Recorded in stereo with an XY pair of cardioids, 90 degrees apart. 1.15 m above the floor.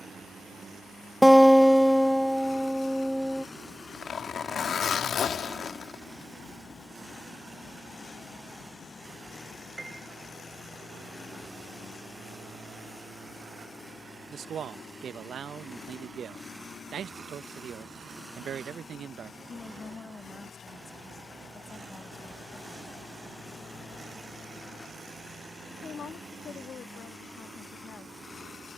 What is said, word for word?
The squall gave a loud and plaintive yell, dashed the torch to the earth, and buried everything in darkness. Hey, Mom, say the word for Missus Mouse.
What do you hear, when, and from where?
1.2 s a guitar: straight ahead
3.5 s a zipper: 60° left
9.8 s a piano: 20° right
14.3 s a man speaking: 65° right
19.5 s a woman speaking: 35° left
25.7 s a woman speaking: 65° left